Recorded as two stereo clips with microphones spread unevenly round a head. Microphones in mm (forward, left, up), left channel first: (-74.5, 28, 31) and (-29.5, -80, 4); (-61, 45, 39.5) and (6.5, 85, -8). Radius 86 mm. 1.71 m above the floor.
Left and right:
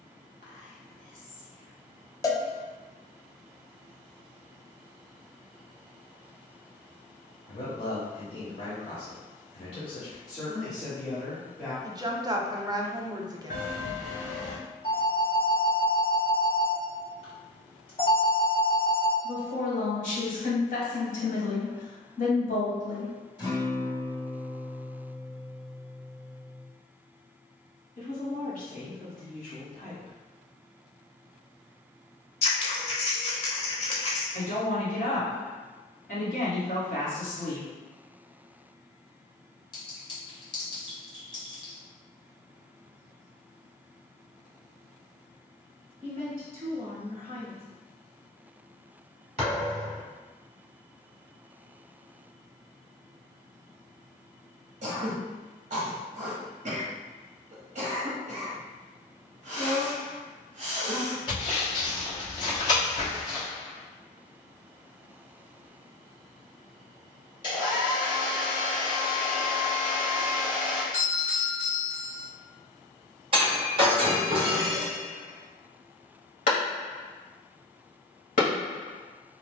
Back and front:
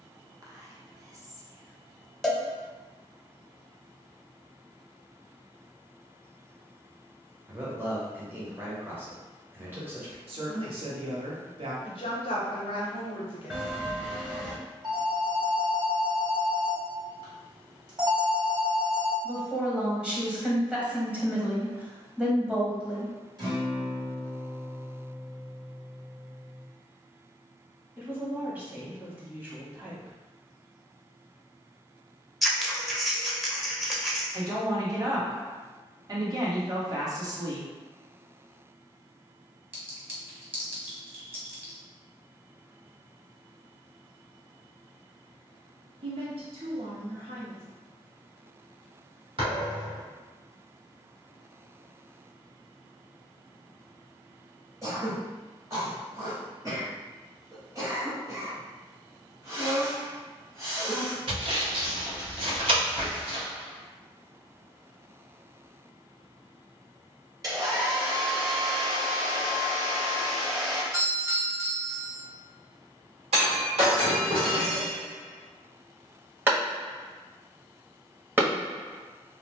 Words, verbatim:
I wrote love in ink right across it, and I took such a "Certainly," said the other. He Back jumped up and ran homewards again. Before long she was confessing timidly, then boldly. It was a large safe of the usual type. I don't want to get up. And again he fell fast asleep. He meant to alarm Your Highness.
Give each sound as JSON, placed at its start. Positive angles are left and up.
{"t": 0.4, "sound": "whispering", "azimuth_deg": 85, "distance_m": 1.0}
{"t": 2.2, "sound": "a cowbell", "azimuth_deg": 155, "distance_m": 0.6}
{"t": 7.5, "sound": "a man speaking", "azimuth_deg": 115, "distance_m": 0.9}
{"t": 10.3, "sound": "a man speaking", "azimuth_deg": 25, "distance_m": 0.8}
{"t": 11.8, "sound": "a woman speaking", "azimuth_deg": -130, "distance_m": 0.6}
{"t": 13.5, "sound": "a bell", "azimuth_deg": 115, "distance_m": 1.0}
{"t": 14.8, "sound": "a phone ringing", "azimuth_deg": 80, "distance_m": 1.8}
{"t": 19.2, "sound": "a woman speaking", "azimuth_deg": 110, "distance_m": 1.2}
{"t": 23.4, "sound": "a guitar", "azimuth_deg": 75, "distance_m": 1.7}
{"t": 28.0, "sound": "a woman speaking", "azimuth_deg": 105, "distance_m": 1.5}
{"t": 32.4, "sound": "scissors", "azimuth_deg": 135, "distance_m": 0.7}
{"t": 34.3, "sound": "a woman speaking", "azimuth_deg": 65, "distance_m": 1.1}
{"t": 39.7, "sound": "a clink", "azimuth_deg": 120, "distance_m": 1.2}
{"t": 46.0, "sound": "a woman speaking", "azimuth_deg": -5, "distance_m": 0.5}
{"t": 49.4, "sound": "a thud", "azimuth_deg": -30, "distance_m": 1.8}
{"t": 54.8, "sound": "throat clearing", "azimuth_deg": -60, "distance_m": 0.7}
{"t": 61.3, "sound": "sawing", "azimuth_deg": 60, "distance_m": 1.1}
{"t": 67.4, "sound": "a hair dryer", "azimuth_deg": 90, "distance_m": 1.4}
{"t": 70.9, "sound": "a doorbell", "azimuth_deg": 90, "distance_m": 1.4}
{"t": 73.3, "sound": "breaking glass", "azimuth_deg": -10, "distance_m": 1.0}
{"t": 76.5, "sound": "a clap", "azimuth_deg": 100, "distance_m": 1.4}